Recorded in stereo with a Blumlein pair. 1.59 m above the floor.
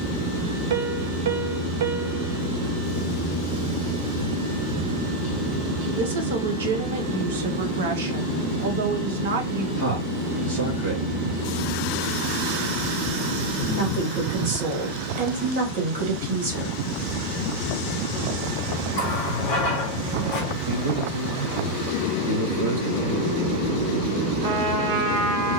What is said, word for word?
This is a legitimate use of regression, although it is not used. Ah, sacre. Nothing could console, and nothing could appease her.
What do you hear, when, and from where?
0.7 s a piano: 50° right, 0.7 m
6.0 s a woman speaking: 65° right, 1.0 m
9.8 s a man speaking: 55° right, 2.5 m
13.7 s a woman speaking: 60° right, 2.5 m
18.9 s a running tap: 55° left, 1.8 m
20.5 s a man speaking: 70° right, 1.7 m
24.4 s a trumpet: 55° right, 1.4 m